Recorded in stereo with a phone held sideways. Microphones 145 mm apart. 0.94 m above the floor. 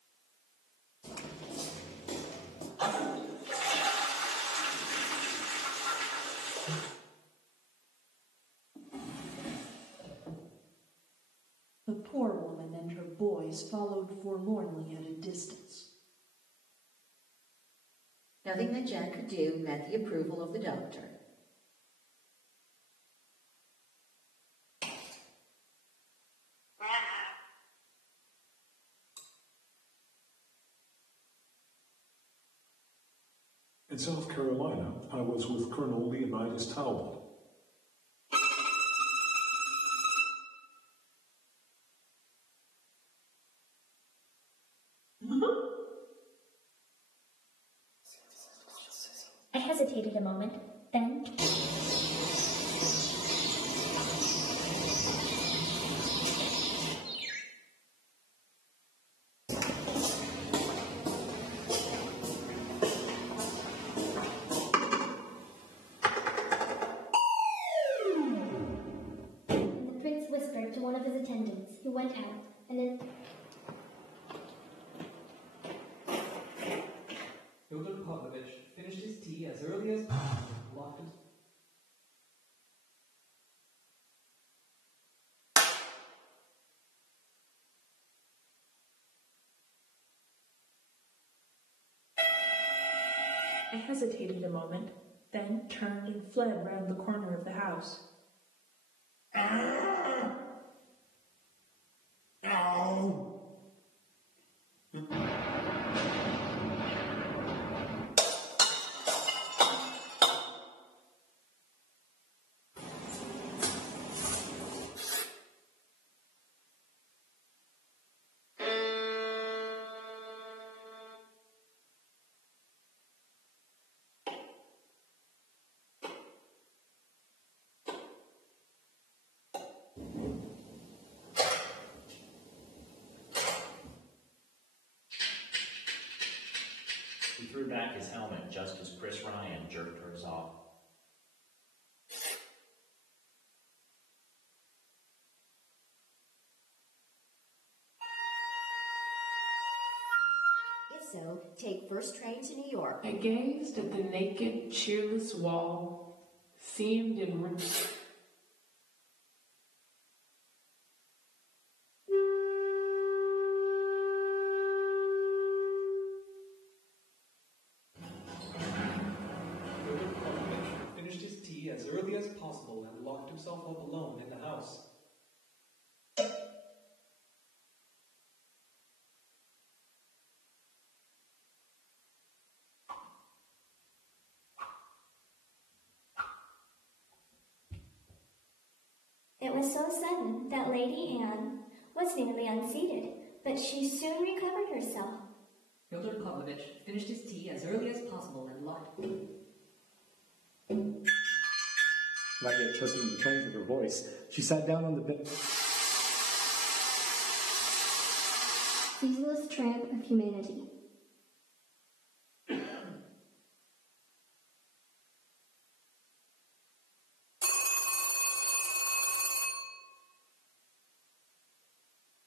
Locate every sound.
1.0 s footsteps: 25° left (ahead or behind), 1.8 m; by 2.7 s 55° left (ahead or behind), 1.9 m
2.8 s a toilet flushing: 45° right (ahead or behind), 1.0 m
8.8 s a drawer: 10° left (ahead or behind), 2 m
11.9 s a woman speaking: 25° right (ahead or behind), 1.0 m
18.4 s a woman speaking: 10° right (ahead or behind), 1.9 m
24.8 s a crack: 70° right (ahead or behind), 3 m
26.8 s a cat meowing: 60° left (ahead or behind), 0.9 m
29.2 s chewing: 50° right (ahead or behind), 2 m
33.9 s a man speaking: 25° right (ahead or behind), 1.7 m
38.3 s a violin: 45° right (ahead or behind), 1.5 m
45.2 s a giggle: 75° right (ahead or behind), 3.5 m
48.0 s whispering: 25° right (ahead or behind), 1.2 m
49.5 s a woman speaking: 45° left (ahead or behind), 0.9 m
51.4 s a bird: 45° left (ahead or behind), 1.5 m
57.0 s a ringtone: 5° right (ahead or behind), 0.9 m
59.5 s footsteps: 25° right (ahead or behind), 1.0 m; by 64.6 s 30° right (ahead or behind), 3.5 m
64.7 s typing on a keyboard: 15° right (ahead or behind), 1.4 m
67.1 s crushing: 55° right (ahead or behind), 0.8 m
69.8 s a woman speaking: 50° left (ahead or behind), 1.3 m
73.0 s footsteps: centre (ahead or behind), 1.0 m; by 77.3 s 70° right (ahead or behind), 2.5 m
77.7 s a man speaking: 55° right (ahead or behind), 2 m
80.1 s a phone buzzing: 50° right (ahead or behind), 1.6 m
85.6 s a clap: 25° right (ahead or behind), 1.0 m
92.2 s an alarm: 20° left (ahead or behind), 1.7 m
93.7 s a woman speaking: 75° right (ahead or behind), 1.3 m
99.3 s a shout: 65° left (ahead or behind), 0.8 m
105.1 s an explosion: 30° left (ahead or behind), 0.9 m
108.2 s breaking glass: 85° right, 2.0 m
112.8 s footsteps: 10° left (ahead or behind), 3 m; by 114.9 s 40° right (ahead or behind), 3 m
115.0 s tearing paper: 25° left (ahead or behind), 0.6 m
118.6 s a violin: 20° right (ahead or behind), 1.2 m
124.3 s chopping: 55° right (ahead or behind), 2.5 m
130.0 s a camera shutter: 45° right (ahead or behind), 3 m
135.1 s a rattle: 35° right (ahead or behind), 4 m
137.4 s a man speaking: 80° right, 3.5 m
142.1 s tearing paper: 60° left (ahead or behind), 0.6 m
148.0 s a flute: 60° right (ahead or behind), 3.5 m
150.9 s a woman speaking: 60° left (ahead or behind), 0.7 m
153.0 s a woman speaking: 60° right (ahead or behind), 1.5 m
157.6 s tearing paper: 70° left (ahead or behind), 1.4 m
162.1 s a flute: 60° left (ahead or behind), 0.9 m
167.9 s a sliding door: 85° right, 3 m
169.8 s a man speaking: 55° left (ahead or behind), 1.7 m
176.2 s a cowbell: 45° right (ahead or behind), 2 m
182.9 s a whoosh: 60° right (ahead or behind), 1.4 m
189.4 s a woman speaking: 65° left (ahead or behind), 1.3 m
195.9 s a man speaking: 55° right (ahead or behind), 4 m
199.0 s tapping: 70° right (ahead or behind), 3.5 m
201.1 s a doorbell: 65° right (ahead or behind), 3.5 m
202.4 s a man speaking: 20° right (ahead or behind), 0.6 m
205.2 s a drill: 75° right (ahead or behind), 3.5 m
209.0 s a woman speaking: 20° right (ahead or behind), 0.5 m
212.5 s a cough: 10° right (ahead or behind), 3 m
217.4 s a phone ringing: 20° right (ahead or behind), 1.4 m